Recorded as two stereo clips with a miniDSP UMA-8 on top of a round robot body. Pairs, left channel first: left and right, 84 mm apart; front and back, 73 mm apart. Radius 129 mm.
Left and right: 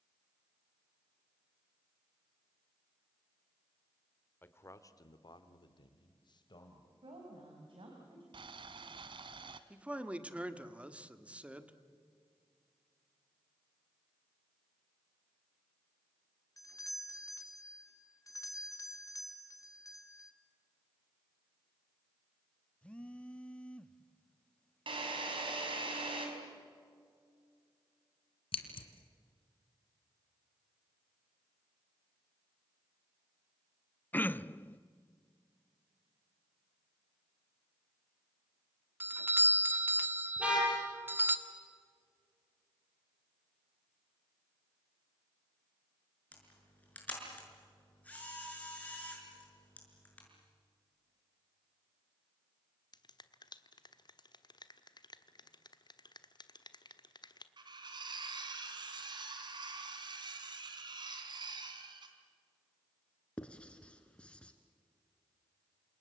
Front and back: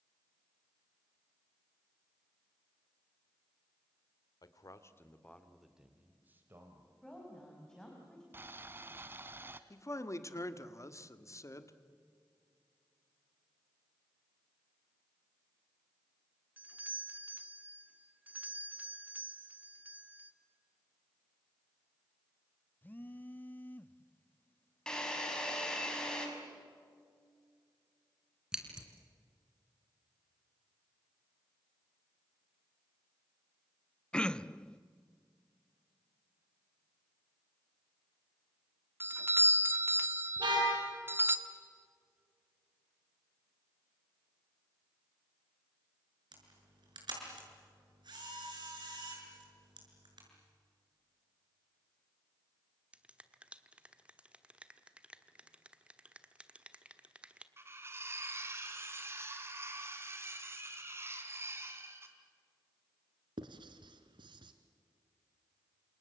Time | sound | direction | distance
4.4 | a man speaking | 25° left | 2 m
7.0 | a woman speaking | 85° right | 5 m
8.3 | boiling | 120° right | 0.9 m
9.7 | a man speaking | 20° right | 1.9 m
16.6 | a doorbell | 120° left | 2.5 m
22.8 | a phone buzzing | 25° left | 1.1 m
24.9 | a drill | 80° right | 5.5 m
28.5 | scissors | 100° left | 2.5 m
34.1 | throat clearing | 55° left | 0.7 m
39.0 | a doorbell | 145° right | 1.9 m
40.4 | a car horn | 170° right | 7 m
46.3 | a camera shutter | 160° left | 6.5 m
52.9 | a finger snap | 105° left | 1.5 m
57.6 | cutlery clinking | 125° right | 3 m
63.4 | writing | 165° left | 1.6 m